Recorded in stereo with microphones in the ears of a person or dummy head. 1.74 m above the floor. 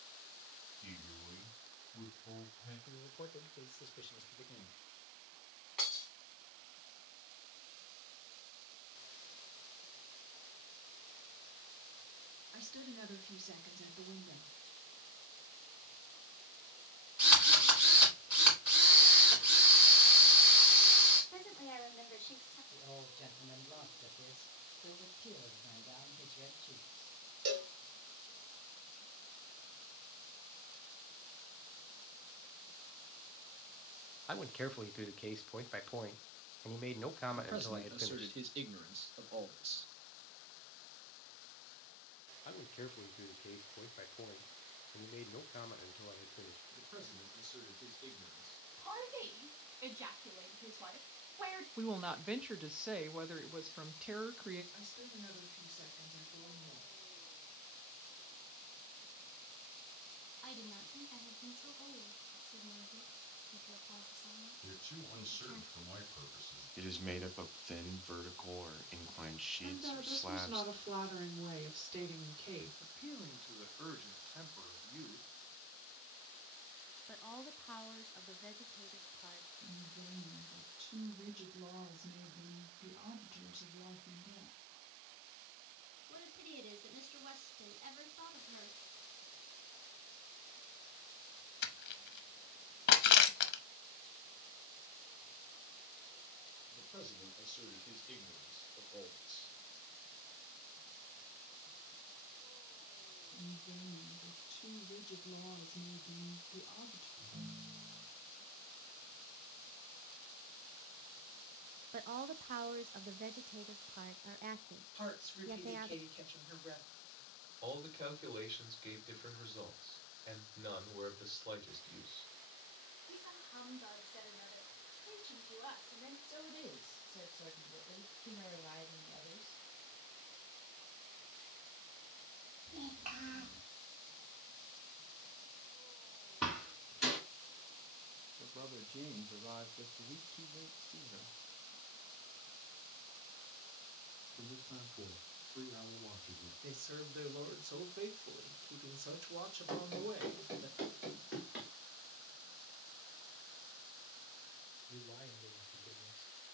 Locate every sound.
0.8 s a man speaking: 15° left (ahead or behind), 3 m
2.9 s a man speaking: 30° left (ahead or behind), 0.8 m
5.8 s breaking glass: 5° left (ahead or behind), 1.6 m
12.5 s a woman speaking: 60° right (ahead or behind), 1.3 m
17.2 s a drill: 5° right (ahead or behind), 3.5 m
21.3 s a woman speaking: 15° left (ahead or behind), 1.8 m
22.7 s a man speaking: centre (ahead or behind), 2.5 m
27.4 s a cowbell: 60° right (ahead or behind), 1.6 m
34.3 s a man speaking: 5° left (ahead or behind), 0.6 m
37.3 s a man speaking: 40° right (ahead or behind), 1.0 m
42.5 s a man speaking: 35° left (ahead or behind), 0.6 m
46.7 s a man speaking: 20° right (ahead or behind), 2.5 m
48.8 s a woman speaking: 15° right (ahead or behind), 1.5 m
51.8 s a woman speaking: 5° right (ahead or behind), 0.6 m
54.7 s a woman speaking: 5° right (ahead or behind), 3 m
60.4 s a woman speaking: 5° right (ahead or behind), 2.5 m
64.6 s a man speaking: 30° right (ahead or behind), 4 m
66.8 s a man speaking: 5° right (ahead or behind), 0.7 m
69.6 s a woman speaking: 35° right (ahead or behind), 4 m
72.8 s a man speaking: centre (ahead or behind), 1.1 m
77.1 s a woman speaking: 5° left (ahead or behind), 0.6 m
79.6 s a woman speaking: 20° right (ahead or behind), 2.5 m
86.1 s a woman speaking: 45° right (ahead or behind), 2.5 m
91.6 s crushing: 60° left (ahead or behind), 0.7 m
96.7 s a man speaking: centre (ahead or behind), 3 m
103.3 s a woman speaking: 25° left (ahead or behind), 0.8 m
107.2 s a ringtone: 35° right (ahead or behind), 3.5 m
111.9 s a woman speaking: 45° right (ahead or behind), 0.5 m
115.0 s a woman speaking: 30° right (ahead or behind), 3.5 m
117.6 s a man speaking: 30° right (ahead or behind), 3 m
123.1 s a woman speaking: 5° left (ahead or behind), 2.5 m
126.3 s a woman speaking: 30° left (ahead or behind), 2.5 m
132.7 s a child speaking: 35° right (ahead or behind), 1.7 m
136.4 s a door slam: 5° right (ahead or behind), 3 m
138.4 s a man speaking: 25° right (ahead or behind), 1.0 m
144.3 s a man speaking: 15° right (ahead or behind), 1.8 m
146.6 s a man speaking: 65° right (ahead or behind), 1.2 m
149.7 s running footsteps: 15° right (ahead or behind), 2.5 m; by 151.7 s centre (ahead or behind), 1.9 m
154.9 s a man speaking: 10° left (ahead or behind), 2 m